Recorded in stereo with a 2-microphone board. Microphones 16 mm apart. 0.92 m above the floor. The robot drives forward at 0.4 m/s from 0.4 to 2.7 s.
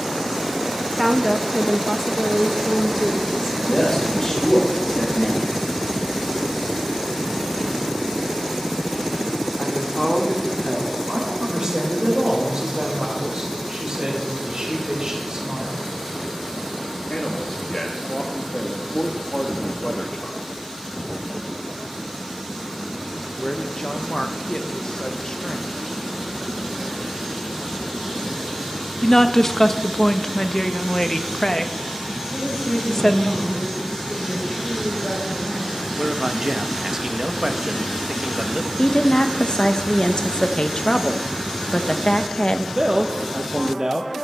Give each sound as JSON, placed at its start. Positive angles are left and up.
{"t": 1.0, "sound": "a woman speaking", "side_deg": -10, "distance_m": 0.7}
{"t": 3.7, "sound": "a man speaking", "side_deg": 35, "distance_m": 4.5}
{"t": 9.6, "sound": "a woman speaking", "side_deg": 20, "distance_m": 2.0}
{"t": 11.1, "sound": "a woman speaking", "side_deg": -55, "distance_m": 5.0}
{"t": 17.1, "sound": "a man speaking", "side_deg": 40, "distance_m": 1.2}
{"t": 23.4, "sound": "a man speaking", "side_deg": 35, "distance_m": 0.8}
{"t": 29.0, "sound": "a woman speaking", "side_deg": 20, "distance_m": 0.6}
{"t": 32.3, "sound": "a woman speaking", "side_deg": 65, "distance_m": 4.5}
{"t": 36.0, "sound": "a man speaking", "side_deg": -35, "distance_m": 0.9}
{"t": 38.8, "sound": "a woman speaking", "side_deg": 45, "distance_m": 0.7}
{"t": 42.8, "sound": "a man speaking", "side_deg": -45, "distance_m": 0.9}